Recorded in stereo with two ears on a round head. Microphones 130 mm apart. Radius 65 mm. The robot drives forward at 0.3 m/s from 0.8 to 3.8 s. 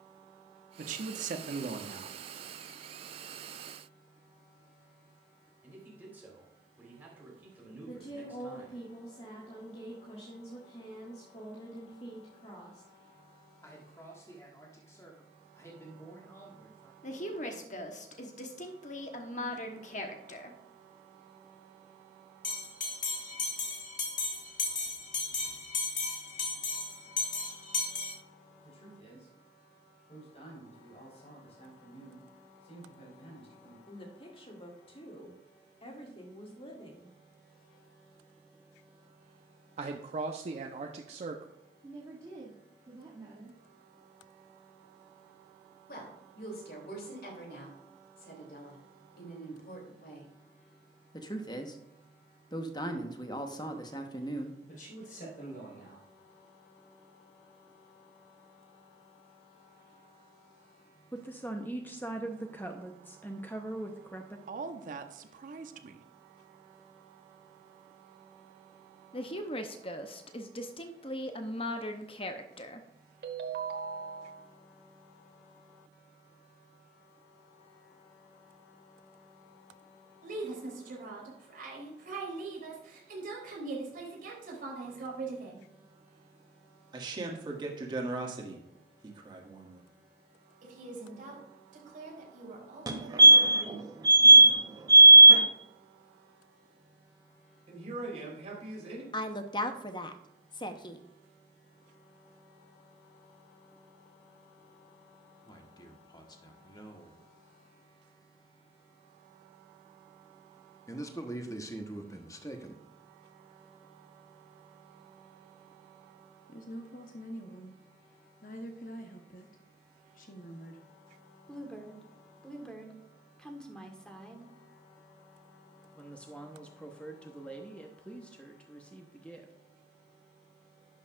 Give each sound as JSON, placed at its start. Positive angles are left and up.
{"t": 0.8, "sound": "a man speaking", "side_deg": -55, "distance_m": 1.1}
{"t": 5.6, "sound": "a man speaking", "side_deg": -15, "distance_m": 3.5}
{"t": 7.8, "sound": "a woman speaking", "side_deg": 45, "distance_m": 1.8}
{"t": 13.6, "sound": "a man speaking", "side_deg": 20, "distance_m": 1.5}
{"t": 17.0, "sound": "a woman speaking", "side_deg": 55, "distance_m": 1.1}
{"t": 22.4, "sound": "a bell", "side_deg": 60, "distance_m": 1.7}
{"t": 28.6, "sound": "a man speaking", "side_deg": 45, "distance_m": 4.0}
{"t": 33.9, "sound": "a woman speaking", "side_deg": 40, "distance_m": 2.0}
{"t": 39.8, "sound": "a man speaking", "side_deg": -45, "distance_m": 0.7}
{"t": 41.8, "sound": "a woman speaking", "side_deg": -20, "distance_m": 1.8}
{"t": 45.9, "sound": "a woman speaking", "side_deg": 70, "distance_m": 2.5}
{"t": 51.1, "sound": "a man speaking", "side_deg": 25, "distance_m": 1.0}
{"t": 54.7, "sound": "a man speaking", "side_deg": 65, "distance_m": 4.5}
{"t": 61.1, "sound": "a woman speaking", "side_deg": 15, "distance_m": 0.7}
{"t": 64.5, "sound": "a woman speaking", "side_deg": -55, "distance_m": 0.9}
{"t": 69.1, "sound": "a woman speaking", "side_deg": 40, "distance_m": 0.6}
{"t": 73.2, "sound": "a ringtone", "side_deg": -70, "distance_m": 1.1}
{"t": 80.2, "sound": "a woman speaking", "side_deg": -65, "distance_m": 4.0}
{"t": 86.9, "sound": "a man speaking", "side_deg": -30, "distance_m": 1.5}
{"t": 90.6, "sound": "a woman speaking", "side_deg": -60, "distance_m": 4.5}
{"t": 92.9, "sound": "a fire alarm", "side_deg": -25, "distance_m": 1.6}
{"t": 97.7, "sound": "a man speaking", "side_deg": -45, "distance_m": 3.5}
{"t": 99.1, "sound": "a woman speaking", "side_deg": 30, "distance_m": 0.7}
{"t": 105.5, "sound": "a man speaking", "side_deg": 30, "distance_m": 1.3}
{"t": 110.9, "sound": "a man speaking", "side_deg": 20, "distance_m": 0.9}
{"t": 116.5, "sound": "a woman speaking", "side_deg": 60, "distance_m": 0.8}
{"t": 121.5, "sound": "a woman speaking", "side_deg": 5, "distance_m": 1.5}
{"t": 126.0, "sound": "a man speaking", "side_deg": 10, "distance_m": 0.8}